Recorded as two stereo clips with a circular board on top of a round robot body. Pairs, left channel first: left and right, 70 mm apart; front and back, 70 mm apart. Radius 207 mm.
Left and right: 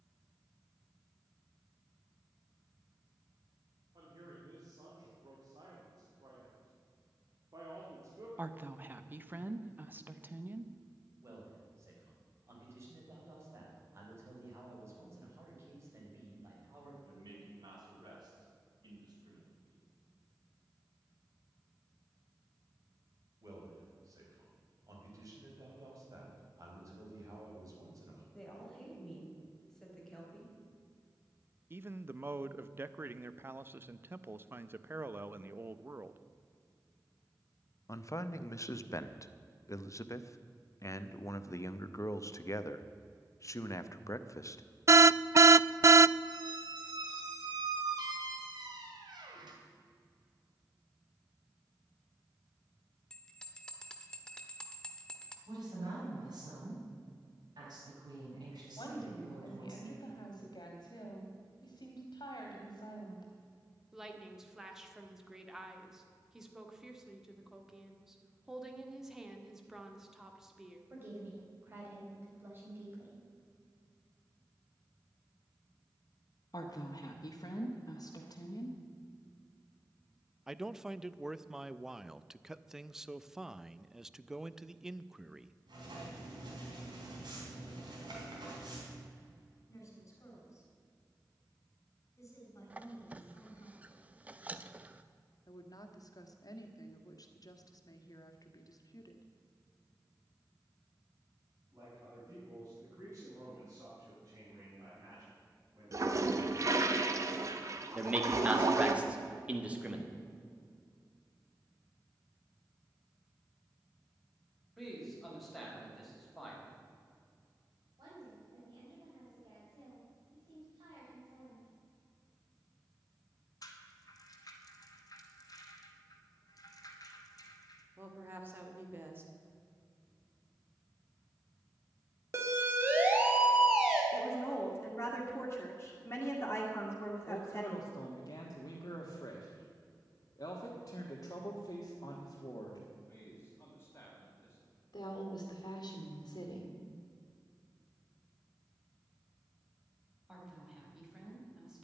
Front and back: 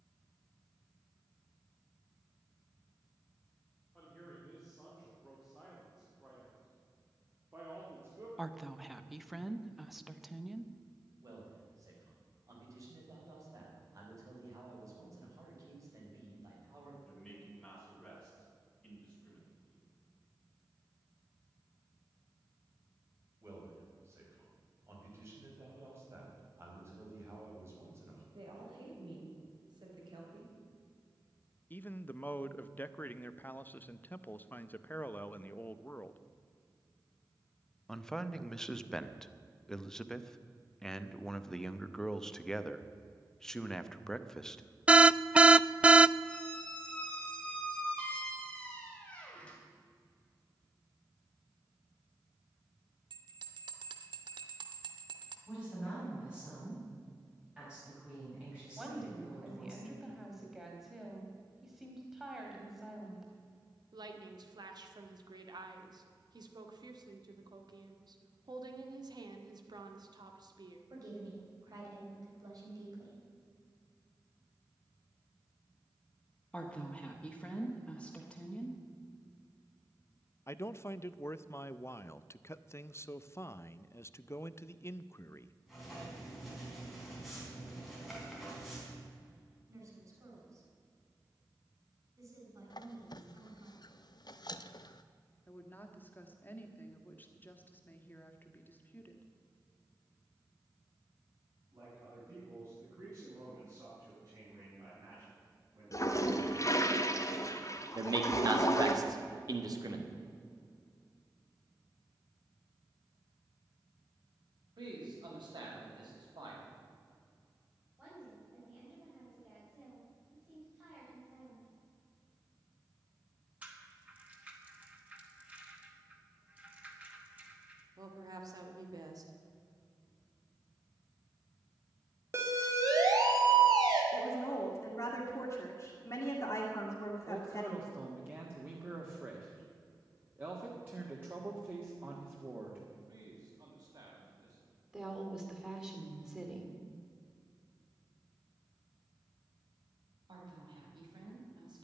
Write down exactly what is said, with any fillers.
Art thou happy, friend? asked D'Artagnan. "Well, then," said Grimaud, "on condition that thou dost that, I will tell thee how I was once in a harder case than be in thy power—" "To make you mass arrests indiscriminately." "Well, then," said Grimaud, "on condition that thou dost that, I will tell thee how I was once in a—" "They all hate me," said the Kelpie. Even the mode of decorating their palaces and temples finds a parallel in the Old World. On finding Missus Bennet, Elizabeth, and one of the younger girls together, soon after breakfast, "What is the matter, my son?" asked the Queen anxiously One of the day, when he entered the house of Gantier, he seemed tired and silent. Lightnings flashed from his great eyes. He spoke fiercely to the Colchians, holding in his hand his bronze-topped spear. "Forgive me," cried Edmund, blushing deeply. "Art thou happy, friend?" asked D'Artagnan. "I don't find it worth my while to cut things so fine as to go into the inquiry." Nursing the squirrels. This is by no means uncommon. "I would not discuss anything of which the justice may hereafter be disputed." Like other peoples, the Greeks and Romans sought to obtain rain by magic. When "To make you mass arrests indiscriminately." Please understand that this is fire. One day, when he entered the house of Gantier, he seemed tired and silent. "Well, perhaps that would be best." It was an old and rather poor church. Many of the icons were without Old setting. Candlestone began to whimper afresh. Elphick turned a troubled face on his ward. "Please understand that this—" "The owl was the fashion in the city." "Art thou happy, friend?" asked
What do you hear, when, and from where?
4.0 s a man speaking: 85° right, 3.5 m; by 8.3 s 130° right, 2.5 m
8.4 s a woman speaking: 95° right, 1.1 m
11.2 s a man speaking: 140° right, 5 m
17.1 s a man speaking: 85° right, 5 m
23.4 s a man speaking: 130° right, 4.5 m
28.3 s a woman speaking: 170° left, 4.5 m
31.7 s a man speaking: 55° right, 0.8 m
37.9 s a man speaking: 80° left, 0.9 m
44.9 s an alarm: 110° right, 0.5 m
46.2 s a squeak: 75° right, 1.9 m
53.1 s a bell: 170° left, 0.7 m
55.5 s a woman speaking: 105° right, 6 m
58.8 s a woman speaking: 95° left, 2 m
63.9 s a woman speaking: 175° right, 2.0 m
70.9 s a woman speaking: 150° right, 4.5 m
76.5 s a woman speaking: 75° left, 1.6 m
80.5 s a man speaking: 10° right, 0.7 m
85.7 s writing: 95° right, 4 m
89.7 s a woman speaking: 135° left, 5.5 m
92.7 s a squeak: 20° right, 0.7 m
95.5 s a woman speaking: 60° left, 1.6 m
101.7 s a man speaking: 140° right, 6 m
105.9 s a toilet flushing: 45° right, 1.1 m
108.0 s a man speaking: 160° right, 2 m
114.8 s a man speaking: straight behind, 5 m
118.0 s a woman speaking: 110° right, 5 m
123.6 s a rattle: 110° left, 2 m
128.0 s a woman speaking: 150° right, 2 m
132.3 s a siren: 130° right, 2 m; by 134.0 s 170° right, 3 m
134.1 s a woman speaking: 35° left, 2 m
137.3 s a man speaking: 120° left, 1.8 m
143.1 s a man speaking: 145° left, 4.5 m
144.9 s a woman speaking: 105° left, 2 m
150.3 s a woman speaking: 170° right, 4 m